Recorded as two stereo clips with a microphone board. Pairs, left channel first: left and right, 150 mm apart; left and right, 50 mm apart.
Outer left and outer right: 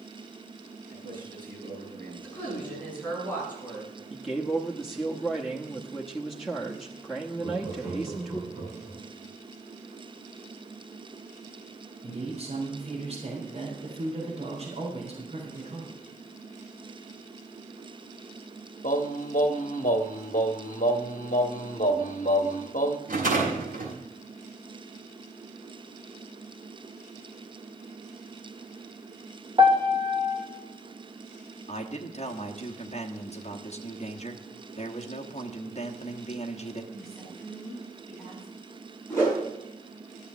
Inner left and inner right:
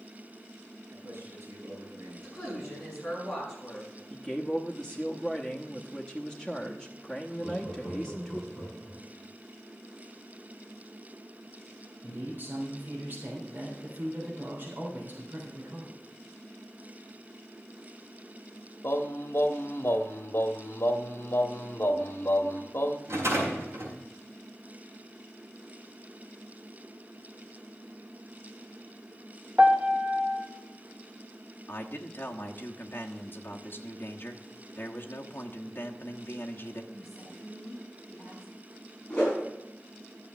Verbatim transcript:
Conclusion is her watchword. He gave over the sealed writing with which he was charged, praying the knight to hasten to... Indeed, some fears said that the food of a dog should always be perfectly cold. Bum bum bum bum bum bum bum bum bum. I didn't tell my two companions about this new danger. There was no point in dampening the energy that...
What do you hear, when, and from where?
0.9 s a man speaking: 75° right (ahead or behind), 5.5 m
2.2 s a woman speaking: 10° left (ahead or behind), 7.5 m
4.1 s a man speaking: centre (ahead or behind), 0.9 m
7.4 s laughter: 15° right (ahead or behind), 6 m
12.0 s a man speaking: 45° right (ahead or behind), 3.5 m
18.8 s singing: 65° left (ahead or behind), 0.9 m
23.1 s a rattle: 65° right (ahead or behind), 4 m
29.6 s a piano: 35° right (ahead or behind), 1.2 m
31.7 s a man speaking: 50° left (ahead or behind), 1.2 m
36.9 s a woman speaking: 5° left (ahead or behind), 6.5 m
39.1 s a whoosh: 20° left (ahead or behind), 7 m